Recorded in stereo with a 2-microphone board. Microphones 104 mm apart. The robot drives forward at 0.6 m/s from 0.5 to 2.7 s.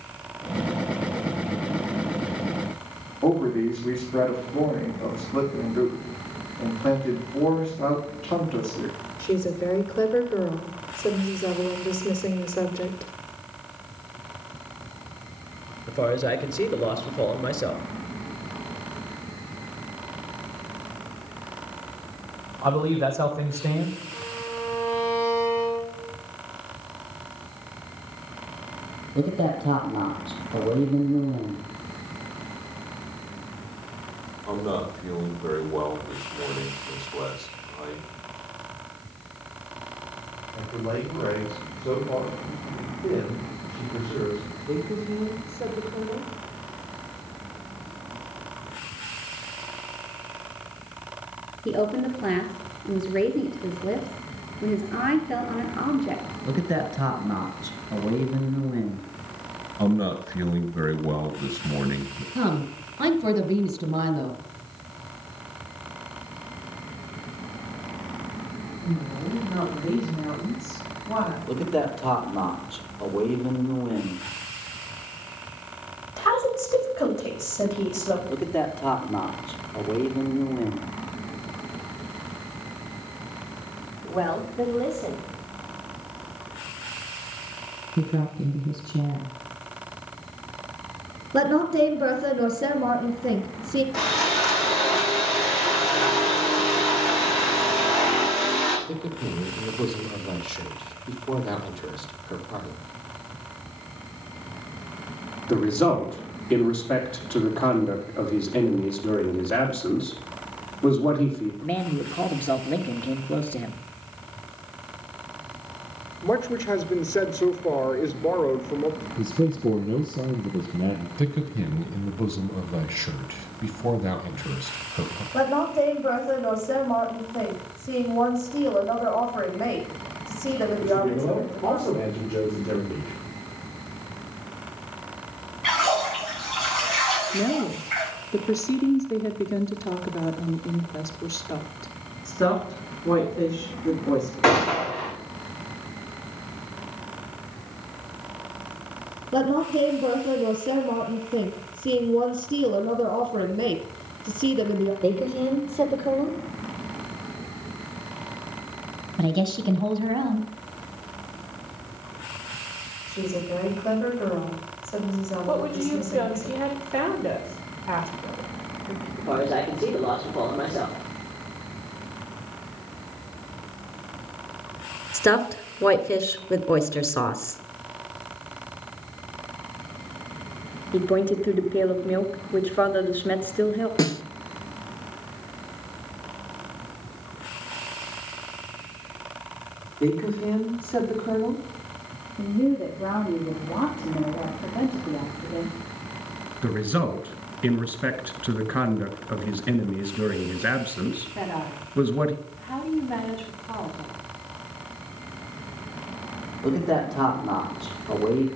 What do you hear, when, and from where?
3.2 s a man speaking: 10° left (ahead or behind), 7 m
9.2 s a woman speaking: 30° left (ahead or behind), 1.8 m
15.9 s a man speaking: 30° left (ahead or behind), 2 m
22.6 s a man speaking: 25° right (ahead or behind), 4.5 m
24.1 s a violin: 25° left (ahead or behind), 3 m
29.1 s a man speaking: 55° right (ahead or behind), 4 m
34.5 s a man speaking: 5° right (ahead or behind), 5 m
40.5 s a man speaking: 25° left (ahead or behind), 5.5 m
44.7 s a woman speaking: 20° right (ahead or behind), 4.5 m
51.6 s a woman speaking: 5° right (ahead or behind), 2 m
56.5 s a man speaking: 30° right (ahead or behind), 1.7 m
59.8 s a man speaking: 30° right (ahead or behind), 1.2 m
62.4 s a woman speaking: 35° right (ahead or behind), 2 m
68.8 s a woman speaking: 35° left (ahead or behind), 5.5 m
71.5 s a man speaking: centre (ahead or behind), 3.5 m
76.2 s a woman speaking: 25° left (ahead or behind), 7 m
78.3 s a man speaking: 20° left (ahead or behind), 3 m
84.0 s a woman speaking: 5° right (ahead or behind), 7.5 m
88.0 s a woman speaking: 40° right (ahead or behind), 2.0 m
91.3 s a woman speaking: 40° right (ahead or behind), 2.5 m
93.9 s sawing: 5° left (ahead or behind), 7.5 m
98.9 s a man speaking: centre (ahead or behind), 3.5 m
105.5 s a man speaking: 10° left (ahead or behind), 4.5 m
111.6 s a man speaking: 15° left (ahead or behind), 1.6 m
116.2 s a man speaking: 30° left (ahead or behind), 1.6 m
119.2 s a man speaking: 45° right (ahead or behind), 2 m
121.2 s a man speaking: 30° right (ahead or behind), 2 m
125.3 s a woman speaking: 30° left (ahead or behind), 6.5 m
130.8 s a man speaking: 20° left (ahead or behind), 8.5 m
135.6 s a splash: centre (ahead or behind), 10 m
137.3 s a woman speaking: 30° left (ahead or behind), 1.4 m
142.2 s a woman speaking: 35° left (ahead or behind), 7.5 m
144.4 s a gunshot: 5° left (ahead or behind), 10 m
149.3 s a woman speaking: 50° right (ahead or behind), 2 m
155.0 s a woman speaking: 15° right (ahead or behind), 4.5 m
159.2 s a woman speaking: 45° right (ahead or behind), 1.9 m
163.1 s a woman speaking: 25° left (ahead or behind), 7 m
165.5 s a woman speaking: 20° right (ahead or behind), 6 m
169.2 s a man speaking: 10° right (ahead or behind), 7 m
175.1 s a woman speaking: 25° left (ahead or behind), 1.2 m
180.9 s a woman speaking: 20° left (ahead or behind), 1.5 m
184.0 s a snare drum: 35° left (ahead or behind), 0.6 m
190.0 s a woman speaking: 15° left (ahead or behind), 6 m
192.4 s a woman speaking: 40° left (ahead or behind), 8.5 m
196.6 s a man speaking: 15° right (ahead or behind), 1.2 m
201.3 s a woman speaking: centre (ahead or behind), 7.5 m
206.6 s a man speaking: centre (ahead or behind), 3.5 m